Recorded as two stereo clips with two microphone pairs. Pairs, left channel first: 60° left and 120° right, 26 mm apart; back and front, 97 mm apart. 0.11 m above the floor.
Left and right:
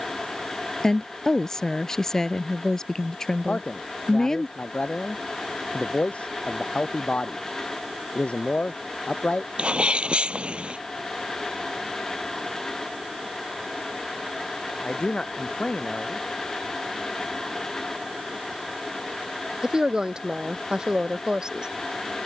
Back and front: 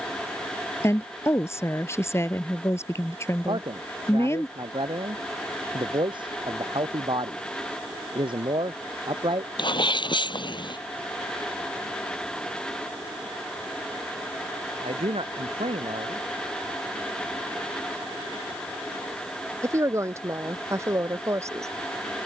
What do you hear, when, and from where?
0.8 s a woman speaking: 130° left
3.5 s a man speaking: 30° left
9.6 s a sneeze: 155° right
14.8 s a man speaking: 10° left
19.6 s a woman speaking: 60° right